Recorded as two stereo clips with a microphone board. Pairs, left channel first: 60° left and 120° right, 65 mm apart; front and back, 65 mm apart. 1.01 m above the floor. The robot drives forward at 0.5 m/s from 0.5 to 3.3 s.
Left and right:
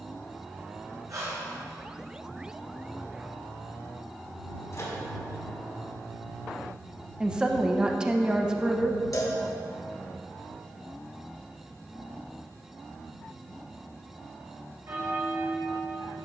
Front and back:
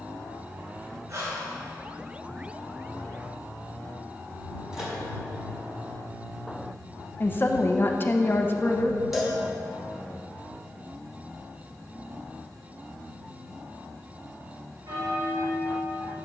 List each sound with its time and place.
1.1 s breathing: 145° right, 2.5 m; by 1.6 s 150° right, 2.5 m
4.7 s a microwave: 100° left, 1.7 m
7.2 s a woman speaking: 45° right, 0.6 m
9.1 s a cowbell: 90° left, 1.2 m
14.9 s a bell: 150° right, 1.9 m